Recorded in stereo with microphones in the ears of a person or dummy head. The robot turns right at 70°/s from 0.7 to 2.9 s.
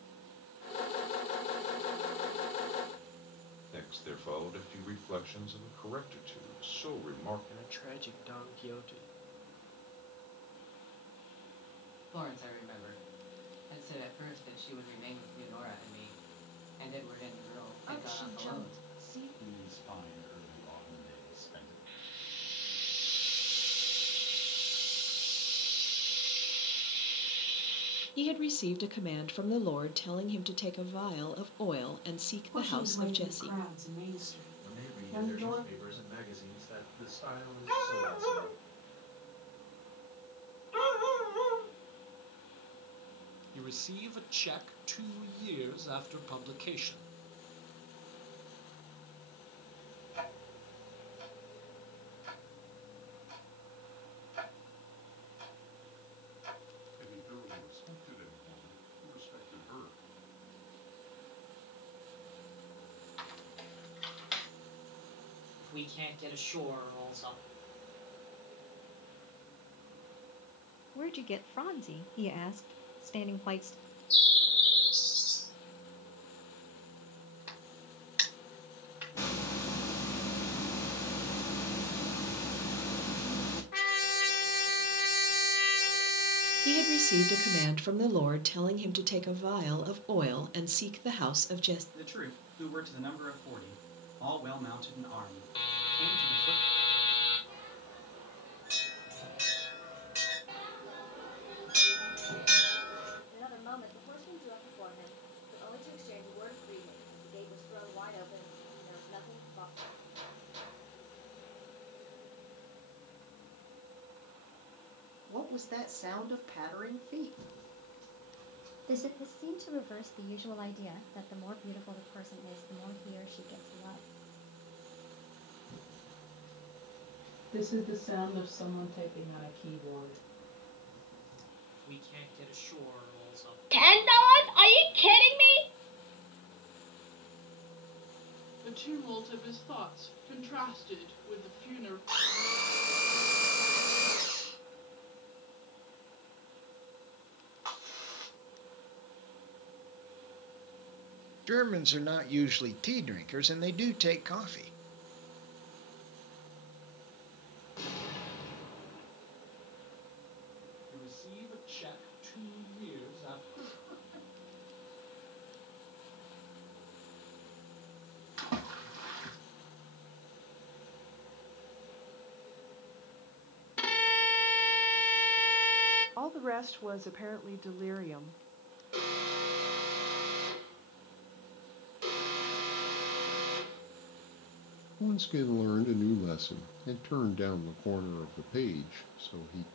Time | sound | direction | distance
3.7 | a man speaking | 5° right (ahead or behind) | 3 m
7.5 | a man speaking | 10° left (ahead or behind) | 1.1 m
12.1 | a man speaking | 20° left (ahead or behind) | 3 m
17.9 | a woman speaking | 55° right (ahead or behind) | 1.1 m
19.4 | a man speaking | 15° left (ahead or behind) | 3 m
21.9 | frying | 60° right (ahead or behind) | 1.7 m
28.2 | a woman speaking | 30° left (ahead or behind) | 0.8 m
32.5 | a woman speaking | 15° right (ahead or behind) | 4 m
34.6 | a man speaking | 25° right (ahead or behind) | 4 m
37.7 | a dog barking | 5° left (ahead or behind) | 4 m
43.5 | a man speaking | 80° right | 1.3 m
50.1 | ticking | 35° right (ahead or behind) | 3 m
57.0 | a man speaking | 15° left (ahead or behind) | 2.5 m
63.2 | a squeak | centre (ahead or behind) | 1.7 m
65.6 | a man speaking | 30° right (ahead or behind) | 3 m
71.0 | a woman speaking | 30° left (ahead or behind) | 0.5 m
73.8 | a bird | 5° left (ahead or behind) | 1.5 m
77.5 | a crack | 10° right (ahead or behind) | 4 m
79.1 | a hiss | 15° left (ahead or behind) | 1.4 m
83.7 | a trumpet | 45° left (ahead or behind) | 1.1 m
86.7 | a woman speaking | 40° right (ahead or behind) | 1.1 m
91.9 | a man speaking | 15° right (ahead or behind) | 3.5 m
95.5 | a buzzer | 25° left (ahead or behind) | 1.7 m
97.5 | a bell | 10° right (ahead or behind) | 4.5 m
100.5 | a bell | 40° right (ahead or behind) | 2 m
103.3 | a woman speaking | 35° left (ahead or behind) | 1.3 m
109.8 | a gunshot | 30° right (ahead or behind) | 2.5 m
115.3 | a woman speaking | 50° right (ahead or behind) | 2 m
117.4 | typing on a keyboard | 65° right (ahead or behind) | 1.5 m
119.2 | a woman speaking | 15° left (ahead or behind) | 1.1 m
125.7 | typing on a keyboard | 30° right (ahead or behind) | 3.5 m
131.7 | a man speaking | 55° right (ahead or behind) | 2 m
133.7 | a shout | 10° right (ahead or behind) | 1.4 m
138.6 | a woman speaking | centre (ahead or behind) | 3 m
142.1 | a blender | 15° right (ahead or behind) | 2 m
147.7 | a crack | 15° right (ahead or behind) | 2 m
151.5 | a man speaking | 55° right (ahead or behind) | 0.6 m
157.8 | an explosion | 20° left (ahead or behind) | 2 m
160.9 | a man speaking | centre (ahead or behind) | 4 m
163.5 | a giggle | 55° right (ahead or behind) | 1.9 m
168.4 | a splash | 55° right (ahead or behind) | 1.8 m
173.8 | a violin | 10° left (ahead or behind) | 0.7 m
176.2 | a woman speaking | 10° right (ahead or behind) | 0.6 m
178.9 | an alarm | 50° right (ahead or behind) | 2.5 m
185.0 | a man speaking | 50° left (ahead or behind) | 0.5 m